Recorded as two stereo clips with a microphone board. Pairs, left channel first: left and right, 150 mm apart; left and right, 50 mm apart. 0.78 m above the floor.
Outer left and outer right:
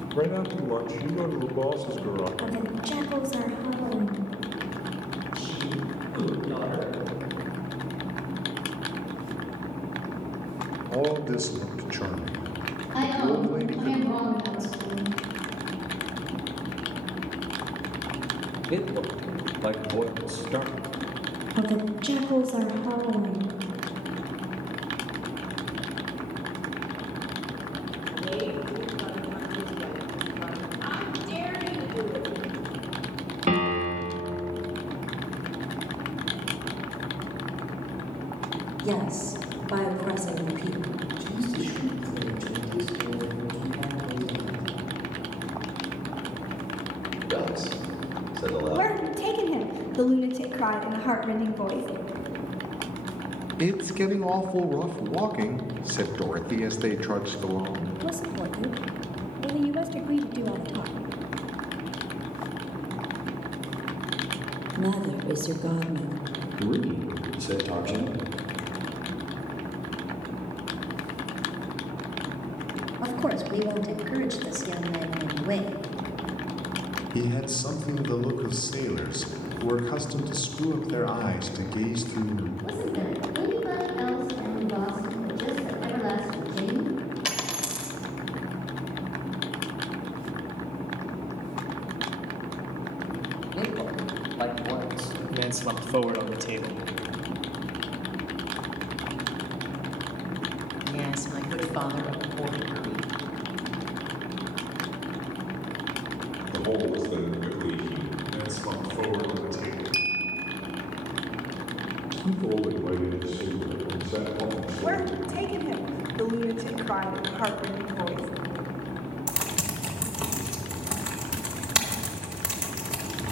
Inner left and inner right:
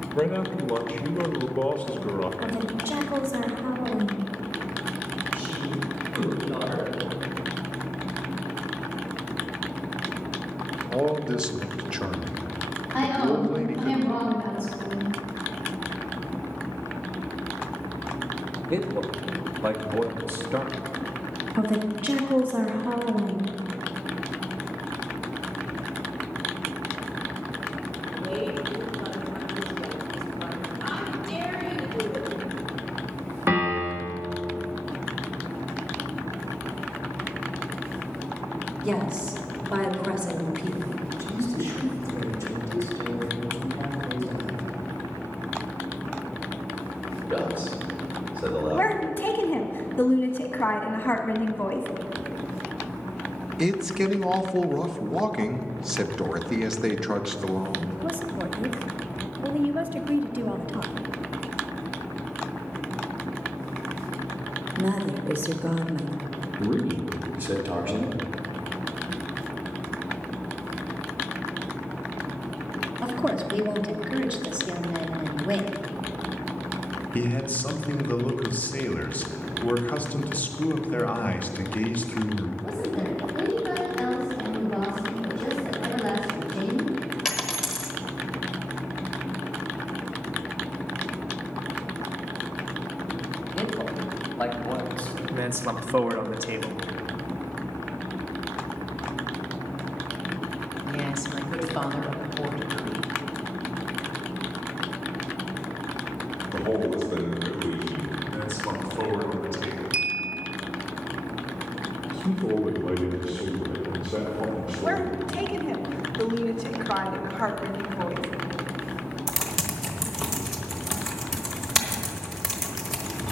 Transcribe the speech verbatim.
Right after lunch, you go to the boss's garage. But the jackals are howling. Sheep, good lord. All this looked charming. I know, I am wrong about school. It looked like what started. But the jackals are howling. Yes, by oppressing the people. Guns, said the lad. We're taking him, the lunatic cried in a heart-rending voice. It's getting awful rough walking, said Dorothy as they trudged along. We'll support you. Only you must agree to do all the talking. Mother is your godmother. Really? Said Tarzan. Of course, we won't encourage this young man in any way. He had something of the look of sailors who were accustomed to screw up their eyes to gaze through. Wasn't there anybody else in Boston but just the everlasting Jane? It looked like what? The man slumped forward on the table. Yes, my good father of Porter Creek. The holes that agreed and slumped forward on the table. Keith Oldham lighted his cigarette and sat on the floor. We're taking him, the lunatic cried in a heart-rending voice.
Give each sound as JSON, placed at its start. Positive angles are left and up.
{"t": 0.1, "sound": "a man speaking", "side_deg": 25, "distance_m": 0.6}
{"t": 2.4, "sound": "a woman speaking", "side_deg": -55, "distance_m": 1.8}
{"t": 5.3, "sound": "a woman speaking", "side_deg": -35, "distance_m": 4.0}
{"t": 10.9, "sound": "a man speaking", "side_deg": -20, "distance_m": 0.6}
{"t": 12.9, "sound": "a woman speaking", "side_deg": -50, "distance_m": 4.5}
{"t": 18.7, "sound": "a man speaking", "side_deg": -50, "distance_m": 0.8}
{"t": 21.6, "sound": "a woman speaking", "side_deg": -35, "distance_m": 0.9}
{"t": 28.1, "sound": "a woman speaking", "side_deg": 0, "distance_m": 3.5}
{"t": 33.5, "sound": "a piano", "side_deg": -55, "distance_m": 1.2}
{"t": 38.8, "sound": "a woman speaking", "side_deg": -20, "distance_m": 1.7}
{"t": 41.2, "sound": "a man speaking", "side_deg": -75, "distance_m": 3.5}
{"t": 47.3, "sound": "a man speaking", "side_deg": -30, "distance_m": 2.5}
{"t": 48.7, "sound": "a woman speaking", "side_deg": 25, "distance_m": 0.8}
{"t": 53.6, "sound": "a man speaking", "side_deg": -10, "distance_m": 0.6}
{"t": 58.0, "sound": "a woman speaking", "side_deg": -35, "distance_m": 0.7}
{"t": 64.8, "sound": "a woman speaking", "side_deg": -40, "distance_m": 1.0}
{"t": 66.6, "sound": "a man speaking", "side_deg": -40, "distance_m": 1.5}
{"t": 73.0, "sound": "a woman speaking", "side_deg": -25, "distance_m": 1.0}
{"t": 77.1, "sound": "a man speaking", "side_deg": 30, "distance_m": 0.7}
{"t": 82.6, "sound": "a woman speaking", "side_deg": -5, "distance_m": 1.7}
{"t": 87.2, "sound": "a dropped coin", "side_deg": -5, "distance_m": 1.1}
{"t": 93.5, "sound": "a man speaking", "side_deg": 25, "distance_m": 0.8}
{"t": 95.3, "sound": "a man speaking", "side_deg": -45, "distance_m": 0.5}
{"t": 100.8, "sound": "a woman speaking", "side_deg": 0, "distance_m": 1.2}
{"t": 106.5, "sound": "a man speaking", "side_deg": -75, "distance_m": 3.5}
{"t": 108.2, "sound": "a man speaking", "side_deg": -50, "distance_m": 2.0}
{"t": 109.9, "sound": "a clink", "side_deg": -25, "distance_m": 0.6}
{"t": 112.1, "sound": "a man speaking", "side_deg": -20, "distance_m": 1.2}
{"t": 114.8, "sound": "a woman speaking", "side_deg": -15, "distance_m": 1.2}
{"t": 119.3, "sound": "typing on a keyboard", "side_deg": -5, "distance_m": 1.3}